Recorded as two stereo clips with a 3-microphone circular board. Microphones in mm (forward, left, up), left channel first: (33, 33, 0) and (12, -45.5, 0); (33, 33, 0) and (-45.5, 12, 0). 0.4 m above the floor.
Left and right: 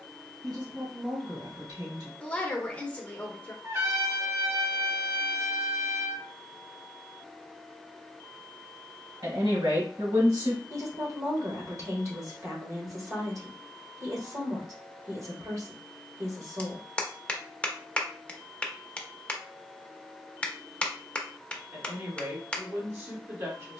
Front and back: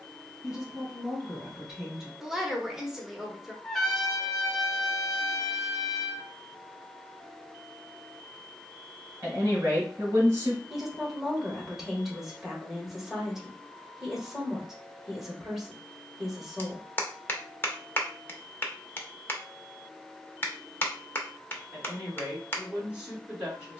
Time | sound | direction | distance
0.4 | a woman speaking | 95° right | 2.5 m
2.2 | a woman speaking | 120° left | 0.8 m
3.6 | a trumpet | 65° right | 0.7 m
9.2 | a woman speaking | 115° right | 2 m
10.7 | a woman speaking | 80° right | 1.3 m
16.6 | a clap | 20° left | 0.6 m
21.7 | a woman speaking | 105° right | 1.6 m